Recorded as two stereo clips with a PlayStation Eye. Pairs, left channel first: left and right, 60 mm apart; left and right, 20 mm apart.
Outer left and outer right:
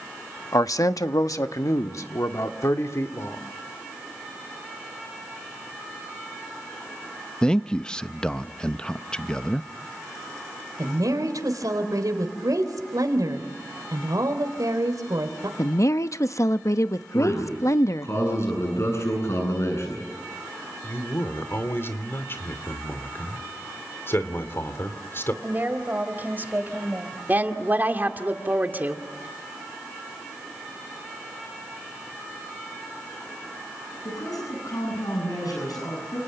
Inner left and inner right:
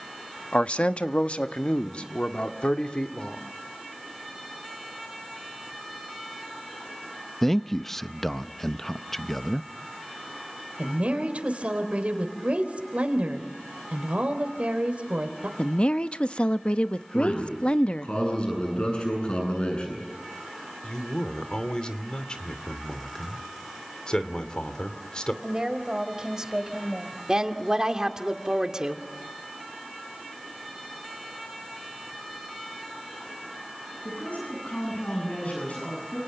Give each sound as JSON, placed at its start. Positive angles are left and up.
{"t": 0.5, "sound": "a man speaking", "side_deg": 70, "distance_m": 0.9}
{"t": 7.4, "sound": "a man speaking", "side_deg": 15, "distance_m": 0.6}
{"t": 10.8, "sound": "a woman speaking", "side_deg": -75, "distance_m": 3.5}
{"t": 15.6, "sound": "a woman speaking", "side_deg": 55, "distance_m": 0.7}
{"t": 17.1, "sound": "a man speaking", "side_deg": 50, "distance_m": 8.5}
{"t": 20.8, "sound": "a man speaking", "side_deg": 40, "distance_m": 2.5}
{"t": 25.4, "sound": "a woman speaking", "side_deg": -30, "distance_m": 3.5}
{"t": 27.3, "sound": "a woman speaking", "side_deg": -30, "distance_m": 1.9}
{"t": 34.0, "sound": "a woman speaking", "side_deg": 85, "distance_m": 8.0}